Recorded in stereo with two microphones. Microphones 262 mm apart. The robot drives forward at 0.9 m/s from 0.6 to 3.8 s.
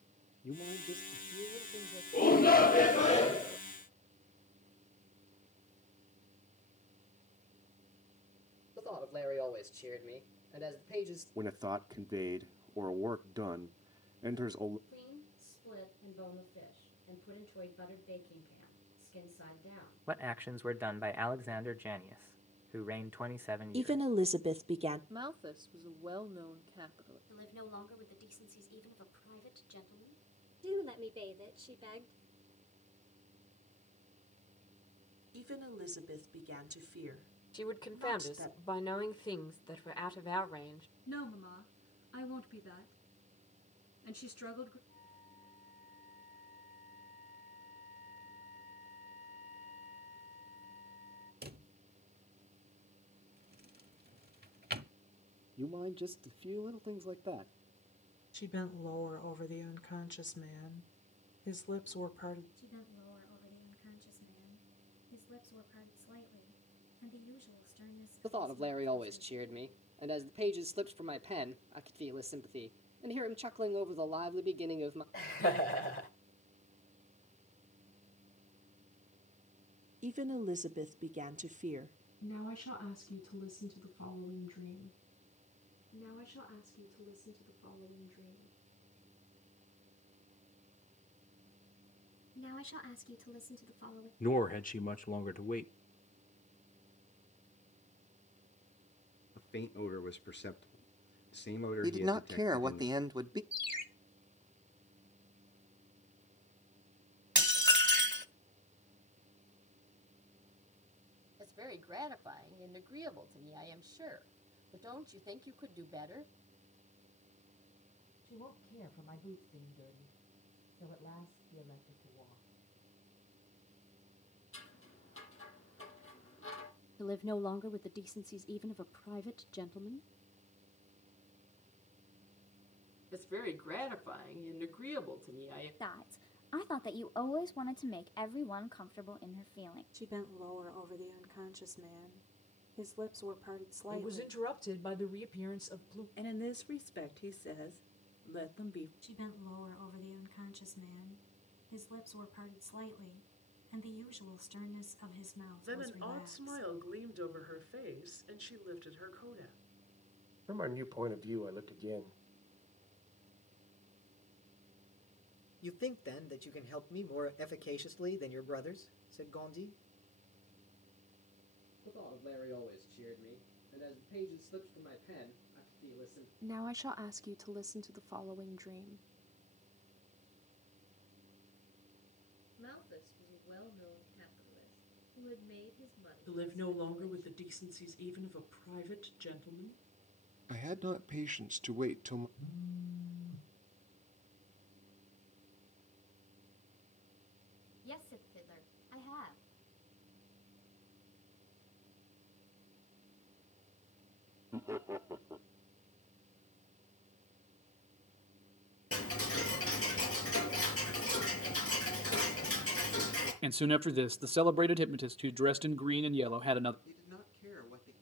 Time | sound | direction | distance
0.4 | a man speaking | 35° left (ahead or behind) | 1.0 m
2.1 | a shout | 30° left (ahead or behind) | 0.8 m
8.8 | a man speaking | 10° left (ahead or behind) | 8 m
11.3 | a man speaking | 15° right (ahead or behind) | 0.9 m
14.9 | a woman speaking | 85° left | 8.5 m
20.1 | a man speaking | 10° right (ahead or behind) | 1.0 m
23.7 | a woman speaking | 25° right (ahead or behind) | 0.8 m
25.1 | a woman speaking | 15° right (ahead or behind) | 0.8 m
27.3 | a woman speaking | 70° left (ahead or behind) | 2.5 m
30.6 | a woman speaking | 20° right (ahead or behind) | 1.1 m
35.3 | a woman speaking | 60° right (ahead or behind) | 1.7 m
37.5 | a woman speaking | 15° left (ahead or behind) | 1.6 m
41.1 | a woman speaking | 65° left (ahead or behind) | 6.5 m
44.9 | a flute | 30° left (ahead or behind) | 8.5 m
51.4 | a drawer | 40° right (ahead or behind) | 0.6 m
55.6 | a man speaking | 20° right (ahead or behind) | 0.8 m
58.3 | a woman speaking | 45° left (ahead or behind) | 1.9 m
62.6 | a woman speaking | 65° left (ahead or behind) | 8 m
68.2 | a man speaking | 25° right (ahead or behind) | 0.9 m
75.1 | laughter | 55° left (ahead or behind) | 2 m
80.0 | a woman speaking | 30° right (ahead or behind) | 0.8 m
82.2 | a woman speaking | 75° left (ahead or behind) | 4 m
85.9 | a woman speaking | 70° left (ahead or behind) | 6 m
92.3 | a woman speaking | 50° left (ahead or behind) | 3.5 m
94.2 | a man speaking | 30° left (ahead or behind) | 1.0 m
99.3 | a man speaking | 40° left (ahead or behind) | 1.0 m
101.8 | a man speaking | 15° right (ahead or behind) | 0.8 m
103.5 | a ringtone | 75° left (ahead or behind) | 2.5 m
107.3 | dishes clattering | 45° right (ahead or behind) | 1.6 m
111.4 | a woman speaking | 15° right (ahead or behind) | 1.2 m
118.2 | a woman speaking | 35° left (ahead or behind) | 3.5 m
124.5 | scissors | 55° left (ahead or behind) | 7 m
127.0 | a woman speaking | 15° left (ahead or behind) | 0.7 m
133.1 | a woman speaking | 5° left (ahead or behind) | 4.5 m
135.8 | a woman speaking | 15° left (ahead or behind) | 0.8 m
139.9 | a woman speaking | 15° right (ahead or behind) | 1.0 m
143.9 | a woman speaking | 15° left (ahead or behind) | 2.0 m
146.2 | a woman speaking | 40° left (ahead or behind) | 1.6 m
149.0 | a woman speaking | 75° left (ahead or behind) | 3.5 m
155.6 | a woman speaking | 55° right (ahead or behind) | 1.7 m
160.5 | a man speaking | 15° right (ahead or behind) | 1.5 m
165.6 | a man speaking | 50° left (ahead or behind) | 1.5 m
171.8 | a man speaking | 65° left (ahead or behind) | 8.5 m
176.4 | a woman speaking | 15° right (ahead or behind) | 0.7 m
182.6 | a woman speaking | 60° left (ahead or behind) | 9.5 m
186.3 | a woman speaking | 85° left | 5.5 m
190.5 | a man speaking | 30° right (ahead or behind) | 0.7 m
192.4 | a phone buzzing | 80° left | 4.5 m
197.8 | a woman speaking | 50° left (ahead or behind) | 3.5 m
204.5 | laughter | 10° right (ahead or behind) | 0.7 m
208.9 | ticking | 60° left (ahead or behind) | 7 m
213.4 | a man speaking | 20° right (ahead or behind) | 0.7 m
216.8 | a man speaking | 60° left (ahead or behind) | 6.5 m